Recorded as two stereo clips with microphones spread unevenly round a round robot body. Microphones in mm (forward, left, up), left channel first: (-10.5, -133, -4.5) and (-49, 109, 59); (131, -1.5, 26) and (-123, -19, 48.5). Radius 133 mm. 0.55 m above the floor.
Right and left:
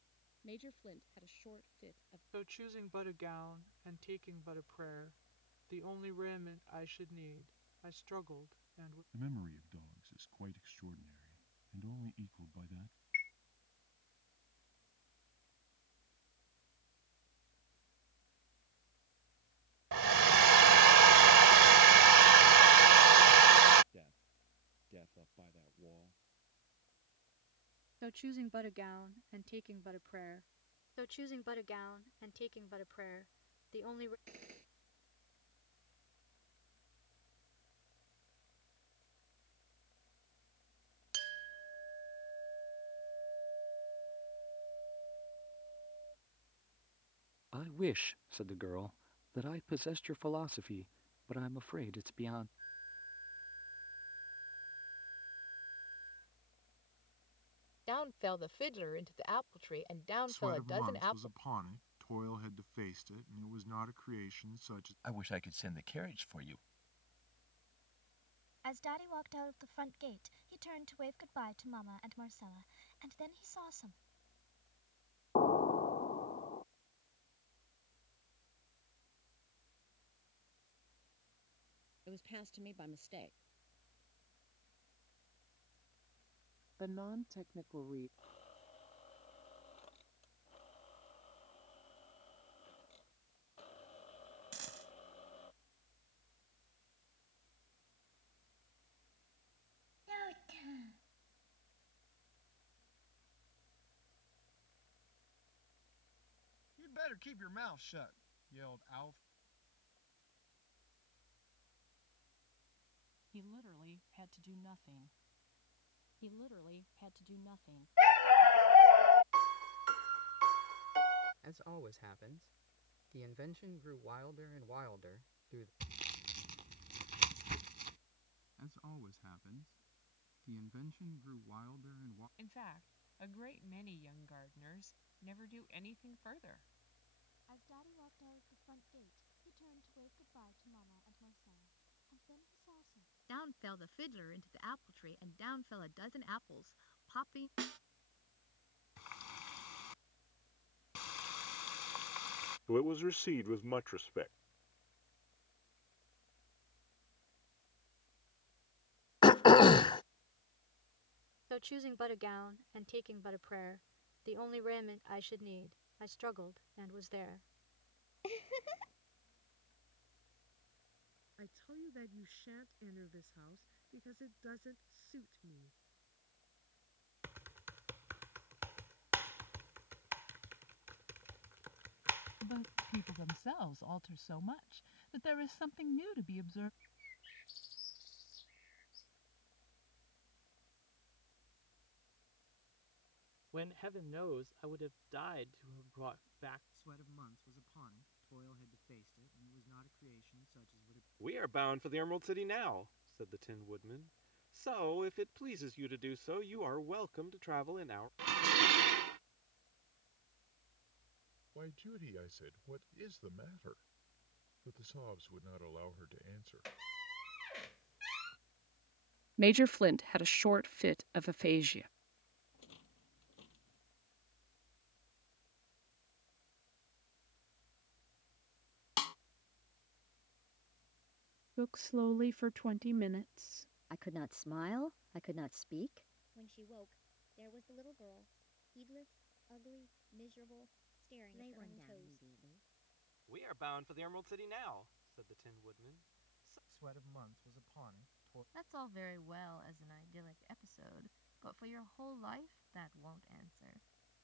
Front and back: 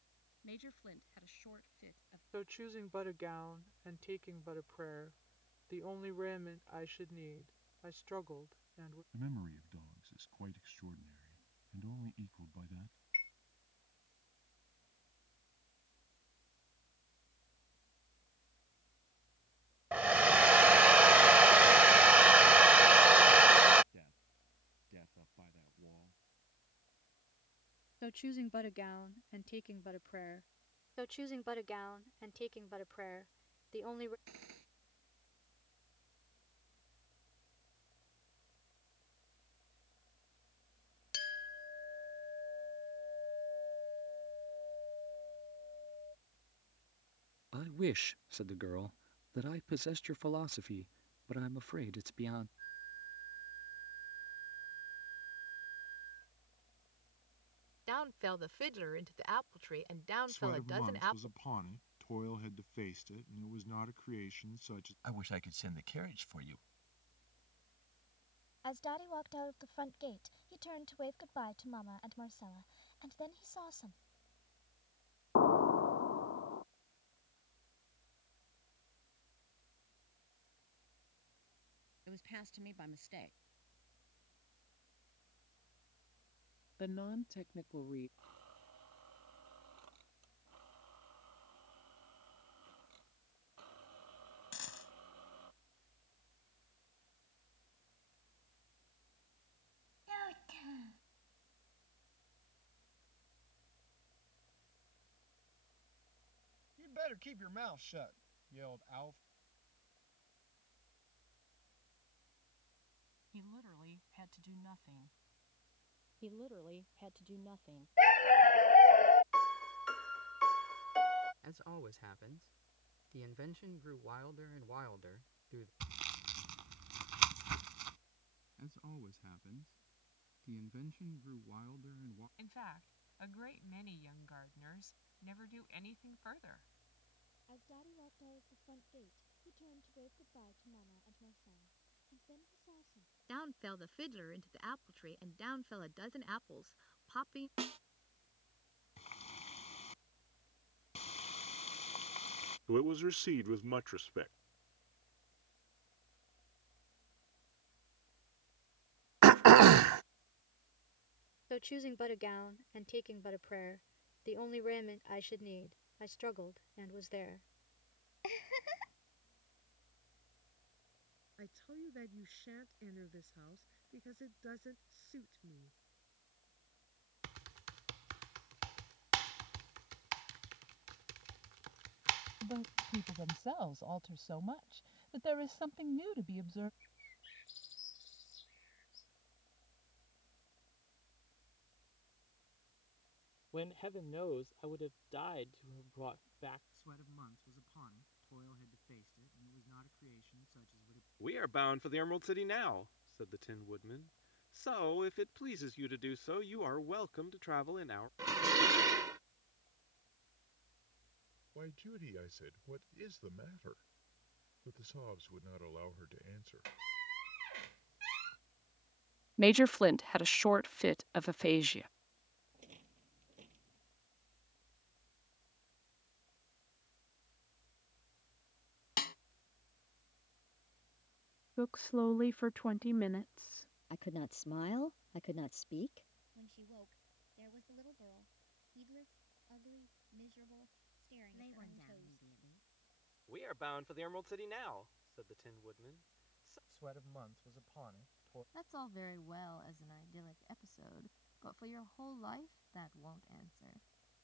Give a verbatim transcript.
Major Flint had a short fit of So choosing but a gown, and taking but a prayer, the only raiment I should need, I struggled, and The memory of dogs is quite extraordinary, and only equaled by that Death. Death up by that wall. So choosing but a gown, and taking but a prayer, So choosing but a gown, and taking but a prayer, the only ra- I wish, said the girl, that I possessed your philosophy, but I'm afraid it's beyond. Down fell the fiddler into the apple tree, and down fell a dozen apples. was upon it, toil had defaced it, and it was not a creation such as... I wish I could send the carriage for you. As Daddy walked out of the front gate, he turned to wave goodbye to Mama and Marcella, and then he saw some. It was passed to me by mistake. The non-technical read. You'd better keep your mouth shut, yelled Alf. He literally had to do nothing. He literally had to do nothing. As always happens, the invention grew wilder and wilder through the... As always happens, the invention grew wilder and wilder. In fact, a great many young gardeners never do anything further. As Daddy walked out of the front gate, he turned to wave goodbye to Mama and Marcella, and then he saw some. Down fell the fiddler into the apple tree, and down fell a dozen apples, popping... So it was received with much respect. So choosing but a gown, and taking but a prayer, the only raiment I should need, I struggled, and was there. I tell you that you shan't enter this house, because it doesn't suit me. But people themselves alter so much that there is something new to be observed. When heaven knows I would have died to have brought back the sweat of months was upon it, toil had defaced it, and it was not a creation such as would have... We are bound for the Emerald City now, said the Tin Woodman. So, if it pleases you to do so, you are welcome to travel in our... Why, Judy, I said, what is the matter? But the sobs would not allow her to answer. Major Flint had a short fit of aphasia. Took slowly for twenty minutes. I could not smile. I could not speak. When she woke, there was the little girl, heedless, ugly, miserable, staring at her own toes. We are bound for the Emerald City now, said the Tin Woodman. So sweat of months was upon it. Tor- That's all very well as an idyllic episode, but for your whole life, that won't answer.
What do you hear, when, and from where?
0.4 s a woman speaking: 10° right
2.3 s a woman speaking: 100° left
9.1 s a man speaking: 140° left
13.1 s a chime: 60° right
19.9 s a hair dryer: 100° left
23.9 s a man speaking: 165° left
28.0 s a woman speaking: 40° left
31.0 s a woman speaking: 80° right
34.3 s a gunshot: 160° left
41.1 s a clink: 60° left
47.5 s a man speaking: 160° right
52.6 s a flute: 165° left
57.9 s a woman speaking: 145° right
60.3 s a man speaking: 65° left
65.0 s a man speaking: 170° right
68.6 s a woman speaking: 75° left
75.3 s an explosion: 30° right
82.1 s a woman speaking: 165° left
86.8 s a woman speaking: 10° left
88.2 s a blender: 145° right
94.5 s a dropped coin: 50° left
100.1 s a child speaking: 150° left
106.8 s a man speaking: 115° right
113.3 s a woman speaking: 165° left
116.2 s a woman speaking: 90° right
118.0 s a dog barking: 60° right
119.3 s a piano: 90° left
121.4 s a man speaking: 150° left
125.8 s sawing: 160° left
128.6 s a man speaking: 125° left
132.4 s a woman speaking: 20° right
137.5 s a woman speaking: 60° right
143.3 s a woman speaking: 90° right
147.6 s a snare drum: 125° left
149.0 s a running tap: 65° right
152.7 s a man speaking: 150° right
159.2 s throat clearing: 150° right
161.5 s a woman speaking: 55° left
168.2 s a giggle: 10° right
171.4 s a woman speaking: 135° left
177.2 s typing on a keyboard: 175° right
182.4 s a woman speaking: 105° right
186.8 s a bird: 40° right
193.5 s a man speaking: 65° left
196.7 s a man speaking: 35° right
201.2 s a man speaking: 35° left
208.2 s dishes clattering: 105° left
211.6 s a man speaking: 140° left
216.7 s a squeak: 170° right
219.4 s a woman speaking: 80° left
222.5 s a rattle: 115° right
229.0 s a snare drum: 50° right
231.6 s a woman speaking: 60° left
233.9 s a woman speaking: 10° right
236.3 s a woman speaking: 170° right
241.3 s a woman speaking: 5° left
243.3 s a man speaking: 90° left
246.7 s a man speaking: 95° left
248.5 s a woman speaking: 80° left